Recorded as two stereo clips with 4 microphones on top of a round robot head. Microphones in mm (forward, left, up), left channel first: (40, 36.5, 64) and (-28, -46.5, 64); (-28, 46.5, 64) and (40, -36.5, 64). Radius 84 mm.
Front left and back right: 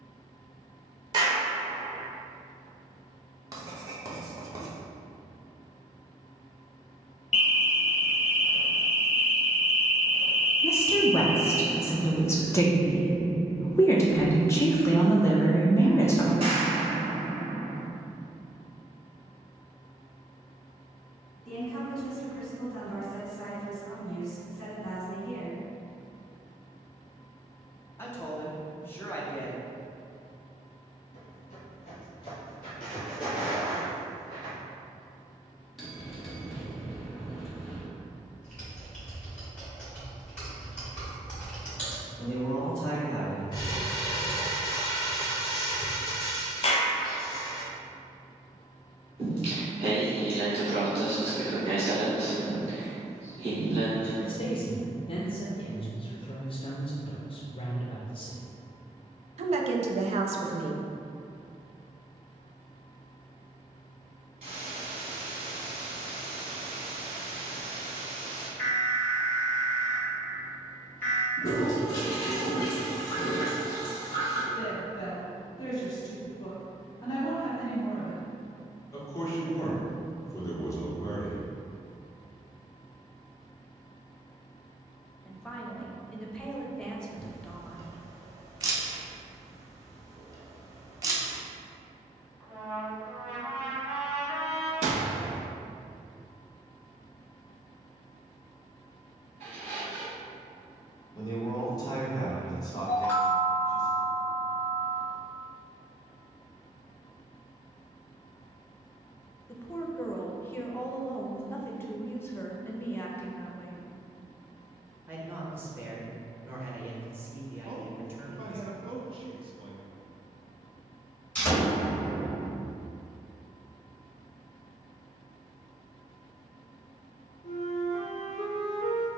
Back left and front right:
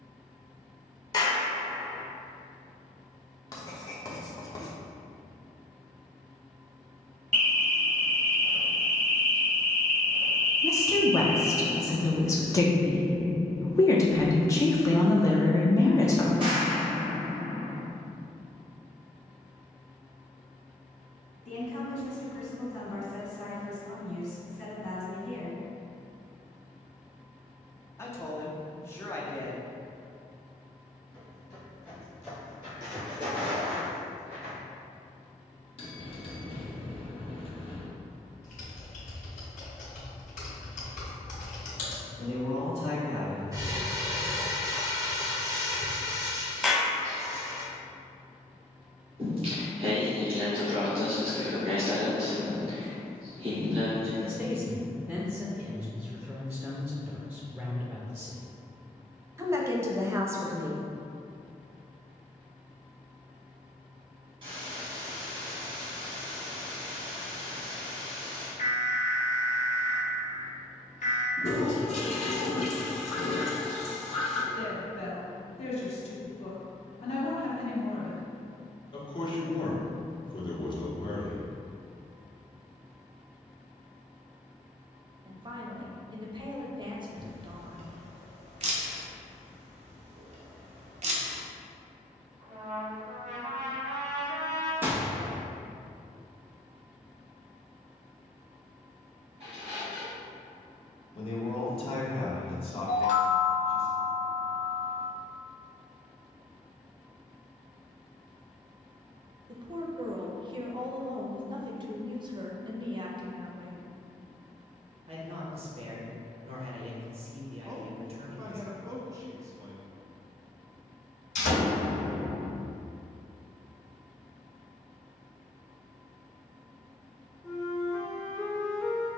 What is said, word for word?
"Mister West," said Louise with dignity, "we are depending chiefly on the literary merit of our—" The income which Mister Percival Dunbar set aside for his own use was seven thousand a year. I told him. Sure I did. When they were all tired out, Hej, gillar inte att prata så ska vi sjunga istället. Himlen. In its basement, men set the engines for throwing stones and darts round about the city. Come back into the house with me. There, Belle. There's your stupid book. And I won't have any more of it. Of course you weren't, for there was no party. And finally, in the pale advancement of dawn. When they were all tired out and had stopped dancing, she said, "The poor girl, here all alone with nothing to amuse her, and me acting that way." I had not despaired, nor had I yet conceived the idea oh, of returning. If I had a boat, she exclaimed.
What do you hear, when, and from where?
1.1 s a clap: straight behind, 1.0 m
3.5 s writing: straight behind, 0.9 m
7.3 s an alarm: 55° left, 0.8 m
10.6 s a woman speaking: 95° left, 0.6 m
16.4 s a clap: 95° right, 1.8 m
21.4 s a woman speaking: 135° left, 1.9 m
28.0 s a man speaking: 95° left, 0.7 m
31.1 s footsteps: 65° left, 1.3 m; by 34.6 s 85° right, 1.4 m
35.8 s a bell: 140° left, 1.0 m
38.4 s typing on a keyboard: 130° left, 1.6 m
42.2 s a man speaking: 130° left, 1.1 m
43.5 s crumpling: 5° left, 0.7 m
46.6 s a clap: 35° left, 0.8 m
49.2 s singing: 95° right, 1.6 m
54.2 s a man speaking: 30° left, 0.5 m
59.4 s a woman speaking: 115° right, 0.6 m
64.4 s a hiss: 100° right, 1.2 m
68.6 s an alarm: 125° left, 1.2 m
71.4 s a toilet flushing: 110° left, 1.1 m
74.5 s a woman speaking: 105° left, 1.2 m
78.9 s a man speaking: 105° left, 1.0 m
85.2 s a woman speaking: 30° right, 0.8 m
87.2 s a camera shutter: 70° right, 0.8 m
92.4 s a trumpet: 55° right, 1.3 m
94.8 s a gunshot: 125° right, 0.6 m
99.4 s a squeak: 95° right, 1.5 m
101.2 s a man speaking: 100° left, 1.1 m
102.9 s a chime: 120° left, 0.7 m
109.5 s a woman speaking: 15° right, 0.6 m
115.1 s a man speaking: 60° right, 1.0 m
117.6 s a man speaking: 105° right, 0.6 m
121.3 s a door slam: 130° left, 1.7 m
127.4 s a flute: 40° left, 0.6 m